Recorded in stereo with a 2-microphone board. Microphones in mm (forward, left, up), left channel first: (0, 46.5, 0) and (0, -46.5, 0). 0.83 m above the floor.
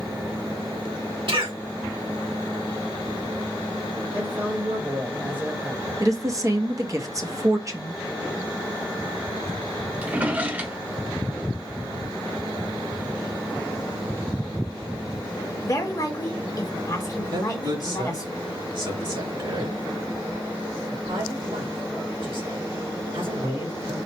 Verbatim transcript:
It is the same with the gifts of fortune. Very likely, if I ask him politely, let us know. Said the secretary. The private life just doesn't really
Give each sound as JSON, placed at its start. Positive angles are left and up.
{"t": 1.3, "sound": "a cough", "side_deg": -70, "distance_m": 1.8}
{"t": 4.1, "sound": "a man speaking", "side_deg": -20, "distance_m": 1.2}
{"t": 6.0, "sound": "a woman speaking", "side_deg": -35, "distance_m": 0.7}
{"t": 10.0, "sound": "a drawer", "side_deg": -20, "distance_m": 1.0}
{"t": 15.6, "sound": "a woman speaking", "side_deg": 40, "distance_m": 1.6}
{"t": 17.3, "sound": "a man speaking", "side_deg": -60, "distance_m": 1.9}
{"t": 20.9, "sound": "a man speaking", "side_deg": -60, "distance_m": 1.9}